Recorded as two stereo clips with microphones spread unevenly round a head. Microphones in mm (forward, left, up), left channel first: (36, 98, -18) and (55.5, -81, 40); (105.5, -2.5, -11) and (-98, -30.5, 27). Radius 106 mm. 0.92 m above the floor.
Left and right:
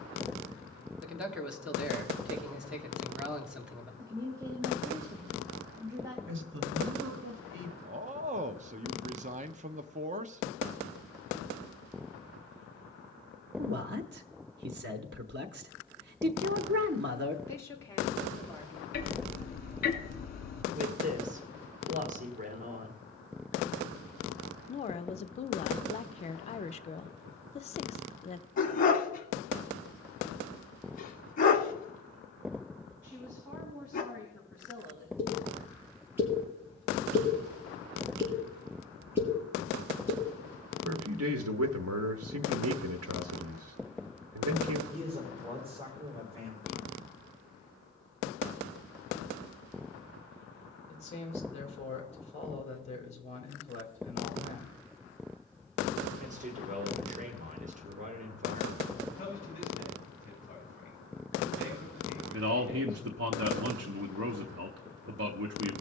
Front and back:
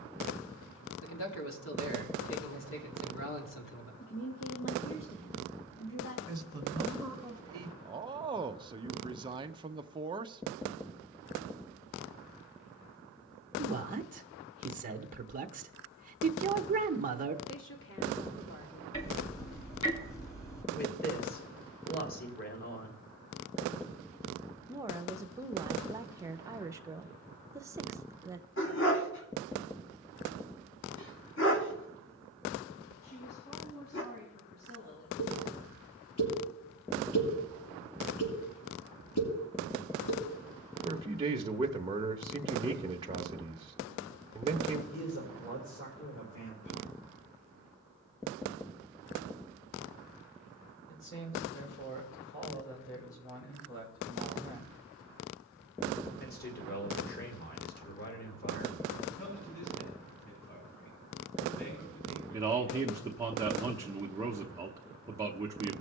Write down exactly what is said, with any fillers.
The conductor was still there, taking his tickets and growling something about Oh, so you've resigned from the force? What? He said, perplexed. Did your grandmother... They shook hands with the bargain. With this, Flossie ran on. Nora was a blue-eyed, black-haired Irish girl, the sixth that... She was far more sorry for Priscilla than for her. For a few days, the Witham murder seemed unique in atrocities. And then came... He is a bloodsucker and a vampire. It seems, therefore, to follow that there is one intellect in all men. Hence, to develop a trained mind is to provide an environment. It comes to this end, said Clark Frank. The name of the paper... It all hinged upon that luncheon with Roosevelt, about which we have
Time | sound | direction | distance
1.0 | a man speaking | 5° left | 2.5 m
4.0 | a woman speaking | 5° right | 1.8 m
6.3 | a man speaking | 95° right | 1.2 m
7.8 | a man speaking | 115° right | 0.6 m
13.6 | a man speaking | 120° right | 0.9 m
17.4 | a woman speaking | 25° left | 2.5 m
18.9 | ticking | 80° left | 1.9 m
20.7 | a woman speaking | 35° right | 2 m
24.7 | a woman speaking | 105° left | 0.6 m
28.6 | a dog barking | 45° left | 1.9 m
33.0 | a woman speaking | 10° left | 5.5 m
35.2 | a pop | 10° right | 4.5 m
40.9 | a man speaking | 100° right | 0.9 m
44.9 | a man speaking | 20° right | 3.5 m
50.9 | a man speaking | 45° left | 3.5 m
56.2 | a man speaking | 35° right | 2.5 m
59.2 | a man speaking | 50° left | 7 m
62.3 | a man speaking | 90° right | 0.8 m